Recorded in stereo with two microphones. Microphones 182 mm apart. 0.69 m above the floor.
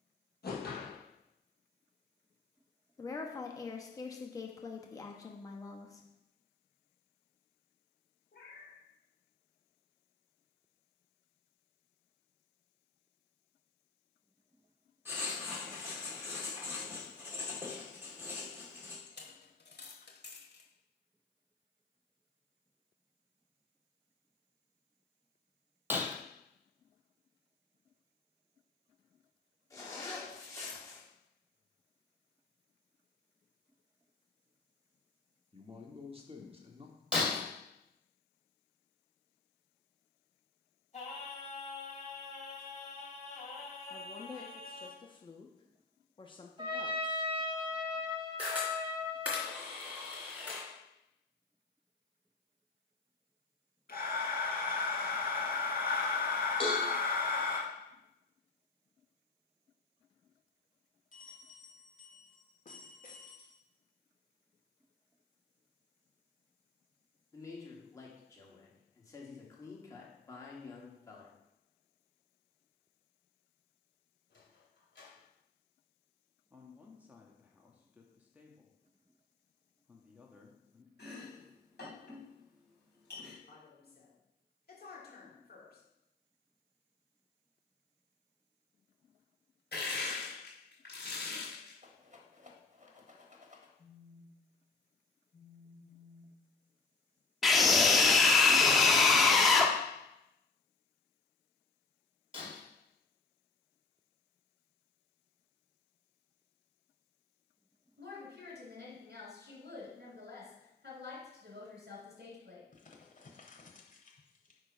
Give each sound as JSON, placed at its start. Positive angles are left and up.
{"t": 0.4, "sound": "a whoosh", "side_deg": 60, "distance_m": 3.0}
{"t": 3.0, "sound": "a woman speaking", "side_deg": 20, "distance_m": 0.7}
{"t": 8.3, "sound": "a cat meowing", "side_deg": 70, "distance_m": 1.9}
{"t": 15.1, "sound": "writing", "side_deg": -10, "distance_m": 2.5}
{"t": 19.1, "sound": "a dropped coin", "side_deg": 65, "distance_m": 1.3}
{"t": 25.9, "sound": "breaking glass", "side_deg": -10, "distance_m": 0.9}
{"t": 29.7, "sound": "a zipper", "side_deg": 15, "distance_m": 2.0}
{"t": 35.5, "sound": "a man speaking", "side_deg": -30, "distance_m": 1.2}
{"t": 37.1, "sound": "breaking glass", "side_deg": -5, "distance_m": 2.5}
{"t": 40.9, "sound": "singing", "side_deg": 40, "distance_m": 2.5}
{"t": 43.9, "sound": "a woman speaking", "side_deg": 25, "distance_m": 0.6}
{"t": 46.6, "sound": "a trumpet", "side_deg": -25, "distance_m": 1.1}
{"t": 48.4, "sound": "a camera shutter", "side_deg": -10, "distance_m": 2.5}
{"t": 53.9, "sound": "breathing", "side_deg": 55, "distance_m": 1.8}
{"t": 56.6, "sound": "a cowbell", "side_deg": 25, "distance_m": 2.5}
{"t": 61.1, "sound": "a bell", "side_deg": 45, "distance_m": 1.5}
{"t": 67.3, "sound": "a man speaking", "side_deg": 20, "distance_m": 1.8}
{"t": 74.3, "sound": "a sliding door", "side_deg": 75, "distance_m": 2.5}
{"t": 76.5, "sound": "a man speaking", "side_deg": -10, "distance_m": 1.0}
{"t": 81.0, "sound": "chopping", "side_deg": 65, "distance_m": 3.5}
{"t": 83.5, "sound": "a woman speaking", "side_deg": 55, "distance_m": 2.0}
{"t": 89.7, "sound": "crushing", "side_deg": 60, "distance_m": 4.5}
{"t": 91.8, "sound": "a rattle", "side_deg": -40, "distance_m": 1.2}
{"t": 93.8, "sound": "a phone buzzing", "side_deg": 20, "distance_m": 1.1}
{"t": 97.4, "sound": "a scream", "side_deg": 0, "distance_m": 1.1}
{"t": 102.3, "sound": "breaking glass", "side_deg": -25, "distance_m": 4.0}
{"t": 108.0, "sound": "a woman speaking", "side_deg": -65, "distance_m": 3.0}
{"t": 112.7, "sound": "crumpling", "side_deg": 45, "distance_m": 1.1}